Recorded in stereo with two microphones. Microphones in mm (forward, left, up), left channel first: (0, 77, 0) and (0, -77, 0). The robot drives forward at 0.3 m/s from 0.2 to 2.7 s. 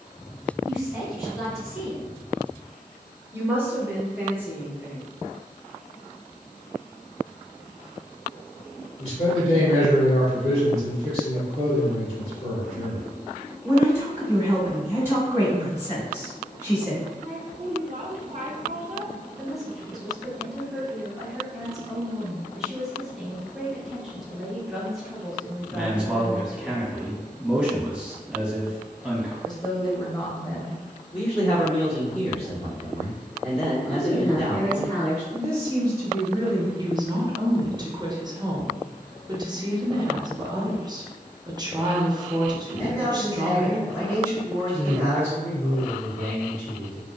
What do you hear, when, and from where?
0.7 s a woman speaking: 5° right (ahead or behind), 1.2 m
3.3 s a woman speaking: 15° right (ahead or behind), 0.8 m
9.0 s a man speaking: 40° left (ahead or behind), 1.3 m
13.6 s a woman speaking: 15° left (ahead or behind), 1.7 m
17.2 s a woman speaking: 50° right (ahead or behind), 0.7 m
19.4 s a woman speaking: centre (ahead or behind), 0.7 m
25.7 s a man speaking: 5° right (ahead or behind), 0.6 m
29.4 s a woman speaking: 25° left (ahead or behind), 0.6 m
31.1 s a man speaking: 35° left (ahead or behind), 1.6 m
33.9 s a woman speaking: 20° left (ahead or behind), 1.1 m
35.3 s a woman speaking: 20° right (ahead or behind), 1.4 m
36.8 s a woman speaking: 30° right (ahead or behind), 0.6 m
42.8 s a man speaking: 20° left (ahead or behind), 1.6 m
44.7 s a man speaking: 25° left (ahead or behind), 1.4 m